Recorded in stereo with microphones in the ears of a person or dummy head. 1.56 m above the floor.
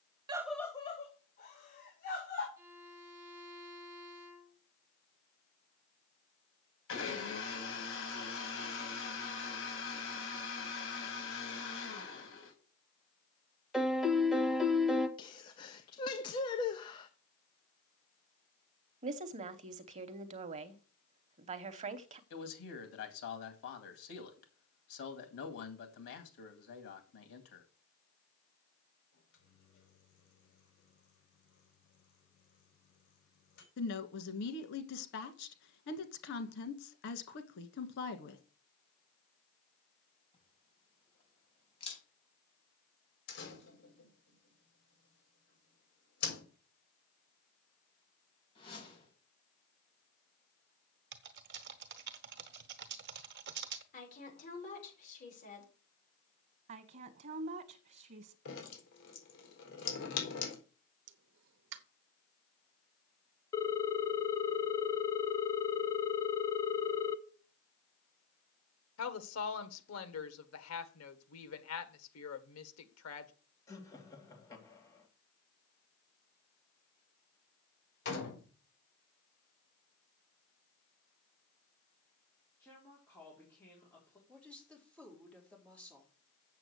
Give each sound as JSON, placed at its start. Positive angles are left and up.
{"t": 0.3, "sound": "a scream", "side_deg": -25, "distance_m": 0.7}
{"t": 2.6, "sound": "a violin", "side_deg": -15, "distance_m": 5.0}
{"t": 6.9, "sound": "a blender", "side_deg": 75, "distance_m": 6.0}
{"t": 13.7, "sound": "a piano", "side_deg": -5, "distance_m": 1.2}
{"t": 15.2, "sound": "a sneeze", "side_deg": 20, "distance_m": 0.8}
{"t": 19.0, "sound": "a woman speaking", "side_deg": -40, "distance_m": 0.9}
{"t": 22.3, "sound": "a man speaking", "side_deg": 80, "distance_m": 1.9}
{"t": 29.1, "sound": "a microwave", "side_deg": 75, "distance_m": 4.0}
{"t": 33.8, "sound": "a woman speaking", "side_deg": 75, "distance_m": 1.6}
{"t": 40.3, "sound": "a camera shutter", "side_deg": 30, "distance_m": 5.0}
{"t": 43.3, "sound": "a door slam", "side_deg": 60, "distance_m": 6.0}
{"t": 48.5, "sound": "a whoosh", "side_deg": 30, "distance_m": 7.5}
{"t": 51.1, "sound": "typing on a keyboard", "side_deg": -60, "distance_m": 0.9}
{"t": 53.9, "sound": "a woman speaking", "side_deg": 45, "distance_m": 6.0}
{"t": 56.7, "sound": "a woman speaking", "side_deg": -55, "distance_m": 1.2}
{"t": 58.5, "sound": "dripping", "side_deg": 65, "distance_m": 4.0}
{"t": 61.1, "sound": "a pop", "side_deg": -65, "distance_m": 1.0}
{"t": 63.5, "sound": "a ringtone", "side_deg": 15, "distance_m": 0.8}
{"t": 69.0, "sound": "a woman speaking", "side_deg": 85, "distance_m": 1.3}
{"t": 73.7, "sound": "laughter", "side_deg": 15, "distance_m": 3.0}
{"t": 78.0, "sound": "a door slam", "side_deg": 60, "distance_m": 5.0}
{"t": 82.6, "sound": "a woman speaking", "side_deg": 10, "distance_m": 3.5}
{"t": 84.3, "sound": "a woman speaking", "side_deg": 5, "distance_m": 4.0}